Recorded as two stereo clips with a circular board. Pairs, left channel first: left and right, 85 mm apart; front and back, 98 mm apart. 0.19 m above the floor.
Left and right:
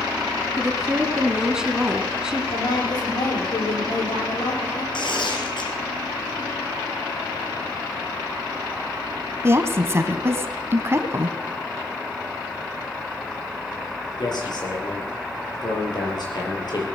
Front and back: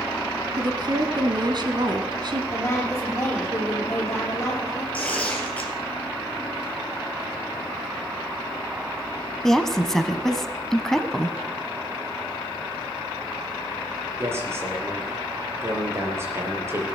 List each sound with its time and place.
0.6 s a woman speaking: 170° right, 1.9 m
2.5 s a woman speaking: 65° left, 8.5 m
4.9 s tearing paper: 75° left, 3.5 m
9.4 s a woman speaking: 80° right, 1.3 m
14.2 s a man speaking: 120° left, 5.5 m